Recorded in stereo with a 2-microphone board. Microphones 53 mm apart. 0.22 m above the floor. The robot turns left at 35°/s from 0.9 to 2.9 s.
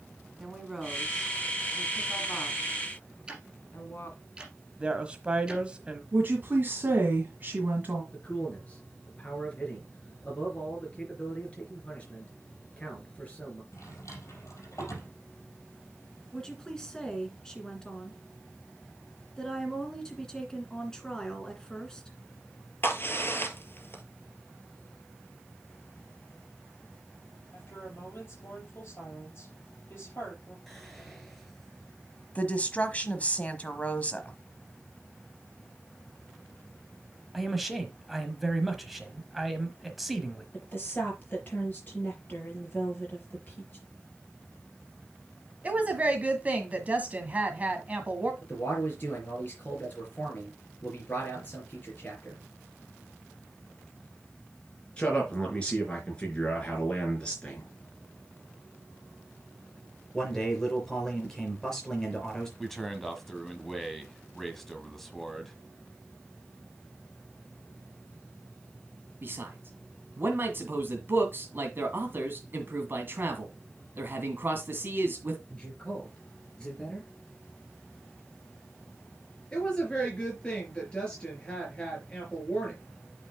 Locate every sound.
0.4 s a woman speaking: 5° right (ahead or behind), 2 m; by 4.2 s 45° left (ahead or behind), 2 m
3.3 s ticking: 15° right (ahead or behind), 2.5 m
4.8 s a woman speaking: 20° right (ahead or behind), 1.1 m
6.1 s a woman speaking: 35° right (ahead or behind), 2 m
8.1 s a man speaking: 25° left (ahead or behind), 3.5 m
13.7 s a drawer: 70° left (ahead or behind), 3.5 m
16.3 s a woman speaking: 15° left (ahead or behind), 2 m
22.8 s a crack: 45° left (ahead or behind), 1.8 m
27.5 s a woman speaking: 45° left (ahead or behind), 5.5 m
30.7 s whispering: 5° left (ahead or behind), 4 m
32.4 s a woman speaking: 25° left (ahead or behind), 1.2 m
37.3 s a man speaking: centre (ahead or behind), 1.1 m
40.5 s a woman speaking: 35° left (ahead or behind), 5 m
45.6 s a woman speaking: 30° right (ahead or behind), 1.9 m
48.4 s a man speaking: 35° left (ahead or behind), 4.5 m
55.0 s a man speaking: 20° left (ahead or behind), 4 m
60.1 s a man speaking: 10° left (ahead or behind), 4.5 m
62.6 s a man speaking: 5° left (ahead or behind), 1.3 m
69.2 s a man speaking: 45° right (ahead or behind), 2 m
75.5 s a man speaking: 15° left (ahead or behind), 3.5 m
79.5 s a woman speaking: 20° left (ahead or behind), 4.5 m